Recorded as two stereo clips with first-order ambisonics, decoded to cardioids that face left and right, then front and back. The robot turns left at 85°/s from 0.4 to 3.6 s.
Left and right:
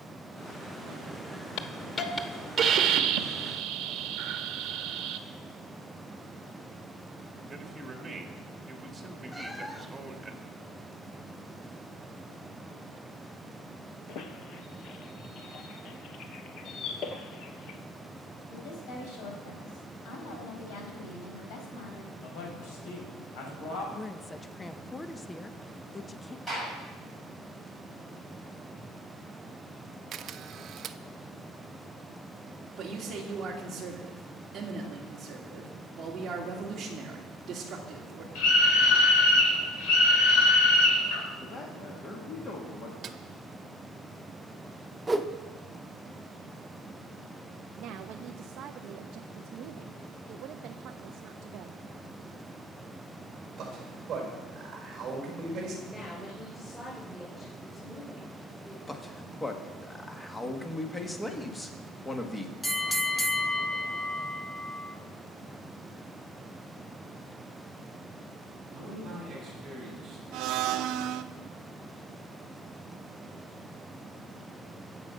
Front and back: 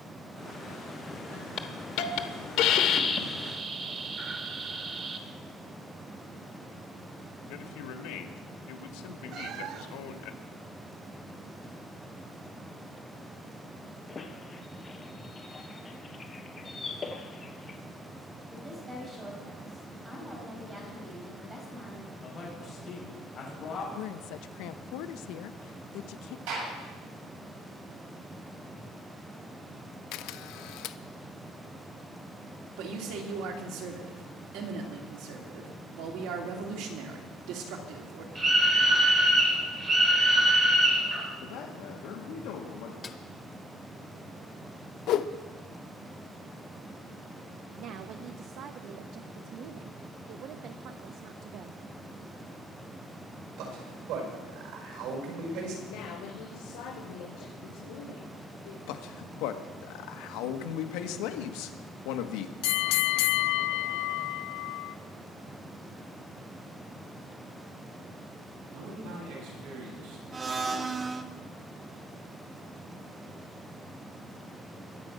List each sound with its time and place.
1.6 s a hiss: 55° left, 1.1 m; by 5.3 s 120° right, 1.1 m
7.5 s a man speaking: 10° right, 1.7 m
9.3 s a cat meowing: 170° left, 0.6 m
14.1 s a squeak: 65° left, 1.2 m
18.5 s a woman speaking: 105° left, 4.5 m
22.2 s a man speaking: 70° left, 5.5 m
23.9 s a woman speaking: 15° left, 0.6 m
26.5 s a gunshot: 170° left, 6.5 m
30.1 s a camera shutter: 30° right, 0.5 m
32.8 s a man speaking: 155° right, 2.5 m
38.4 s a scream: 110° left, 3.5 m
41.4 s a man speaking: 30° left, 1.7 m
43.0 s a snare drum: 50° right, 0.7 m
45.1 s a whoosh: 10° right, 0.6 m
47.8 s a woman speaking: 135° right, 0.6 m
53.6 s a man speaking: 160° right, 5 m
55.9 s a woman speaking: 5° left, 4 m
58.9 s a man speaking: 10° left, 1.3 m
62.6 s a bell: 5° left, 0.5 m
68.7 s a man speaking: 165° right, 7.5 m
70.3 s a blender: 110° right, 0.6 m